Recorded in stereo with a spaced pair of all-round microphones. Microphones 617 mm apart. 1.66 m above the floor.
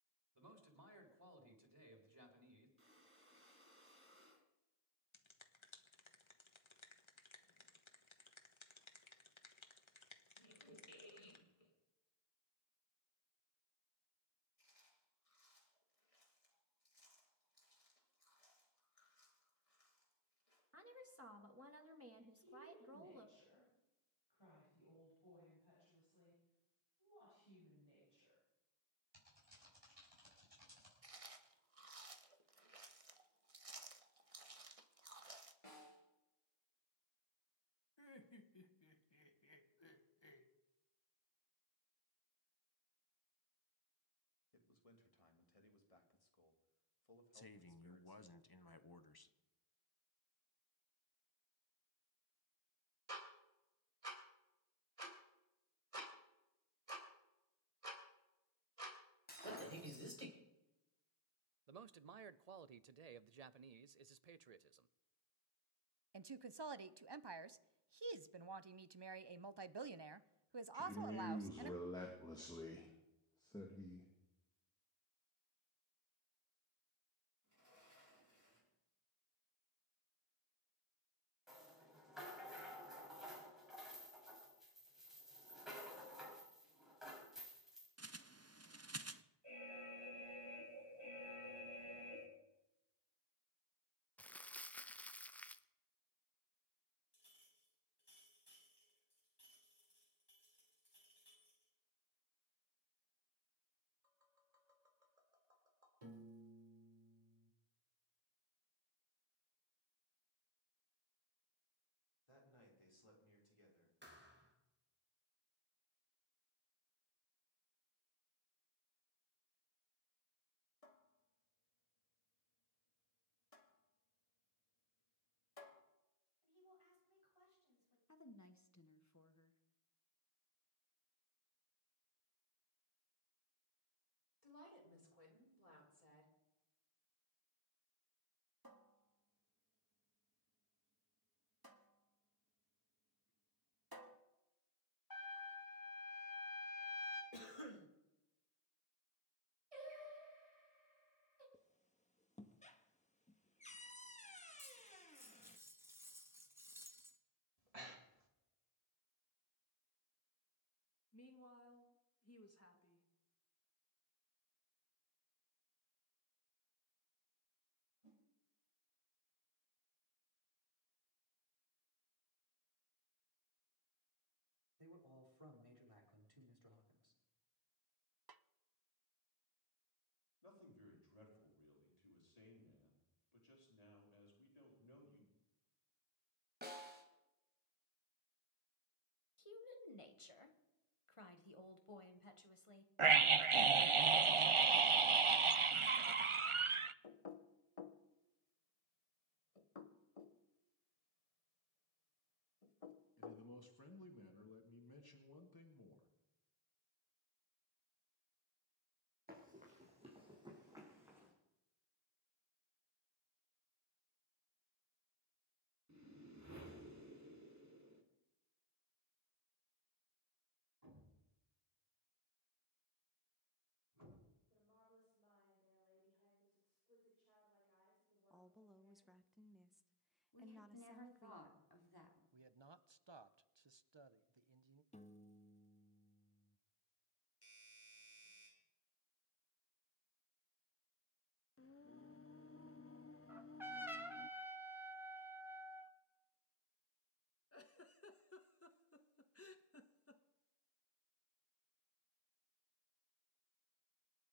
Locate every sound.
0.3 s a man speaking: 40° right (ahead or behind), 4 m
2.8 s breathing: 20° right (ahead or behind), 3.5 m
5.1 s a finger snap: 50° left (ahead or behind), 1.4 m
10.4 s a squeak: 70° left (ahead or behind), 4.5 m
14.6 s chewing: 65° left (ahead or behind), 5 m
20.7 s a woman speaking: 20° right (ahead or behind), 2 m
22.3 s a woman speaking: 40° left (ahead or behind), 8.5 m
29.1 s typing on a keyboard: 65° right (ahead or behind), 6 m
31.0 s chewing: 60° right (ahead or behind), 1.3 m
35.6 s a snare drum: 55° left (ahead or behind), 7.5 m
38.0 s laughter: 45° left (ahead or behind), 2.0 m
44.5 s a man speaking: 65° left (ahead or behind), 2.5 m
47.3 s a man speaking: 35° left (ahead or behind), 1.2 m
53.1 s ticking: 60° right (ahead or behind), 3 m
59.3 s breaking glass: 15° left (ahead or behind), 5 m
61.7 s a man speaking: 80° right, 0.7 m
66.1 s a woman speaking: 45° right (ahead or behind), 0.7 m
70.7 s a man speaking: 5° left (ahead or behind), 2.5 m
77.4 s a sliding door: 30° right (ahead or behind), 5 m
81.5 s a rattle: centre (ahead or behind), 7 m
88.0 s a bird: 25° right (ahead or behind), 0.8 m
89.4 s an alarm: 45° right (ahead or behind), 7 m
94.2 s crumpling: 5° left (ahead or behind), 0.6 m
97.1 s a clink: 40° left (ahead or behind), 10 m
104.0 s tapping: 75° right (ahead or behind), 3.5 m
106.0 s a piano: 70° right (ahead or behind), 3.5 m
112.3 s a man speaking: 55° left (ahead or behind), 6.5 m
114.0 s a thud: 15° right (ahead or behind), 3.5 m
120.8 s a cupboard door: 65° left (ahead or behind), 2 m
126.4 s a woman speaking: 40° left (ahead or behind), 8 m
128.1 s a woman speaking: 25° left (ahead or behind), 1.7 m
134.4 s a woman speaking: 75° left (ahead or behind), 6 m
138.6 s a cupboard door: 35° right (ahead or behind), 1.7 m
145.1 s a trumpet: 30° left (ahead or behind), 2.5 m
147.3 s a cough: 85° left, 3 m
149.7 s singing: 60° right (ahead or behind), 5 m
151.5 s a squeak: 10° left (ahead or behind), 1.1 m
154.6 s cutlery clinking: 5° right (ahead or behind), 1.4 m
157.6 s breathing: 70° right (ahead or behind), 2.5 m
161.1 s a woman speaking: 25° left (ahead or behind), 2.5 m
168.0 s a whoosh: 75° right (ahead or behind), 4.5 m
174.8 s a man speaking: 60° right (ahead or behind), 6 m
178.3 s a snare drum: 40° right (ahead or behind), 0.6 m
180.4 s a man speaking: 85° left, 4.5 m
186.6 s a snare drum: 15° right (ahead or behind), 3 m
189.4 s a woman speaking: 55° left (ahead or behind), 1.8 m
193.0 s a scream: 55° right (ahead or behind), 0.7 m
197.0 s knocking: 65° left (ahead or behind), 1.2 m
203.2 s a man speaking: 35° left (ahead or behind), 1.7 m
209.3 s running footsteps: 15° right (ahead or behind), 4 m; by 211.3 s 5° right (ahead or behind), 5.5 m
215.9 s a whoosh: 25° right (ahead or behind), 2 m
220.8 s a thud: 75° right (ahead or behind), 6.5 m
224.5 s a woman speaking: 65° left (ahead or behind), 8 m
228.3 s a woman speaking: centre (ahead or behind), 1.2 m
230.3 s a woman speaking: 35° left (ahead or behind), 3.5 m
232.3 s a man speaking: 45° right (ahead or behind), 0.8 m
234.9 s a piano: 10° left (ahead or behind), 1.0 m
237.4 s a doorbell: 25° left (ahead or behind), 8 m
241.6 s singing: 25° left (ahead or behind), 0.6 m
243.3 s a trumpet: 5° right (ahead or behind), 1.2 m
247.5 s a giggle: 20° left (ahead or behind), 1.2 m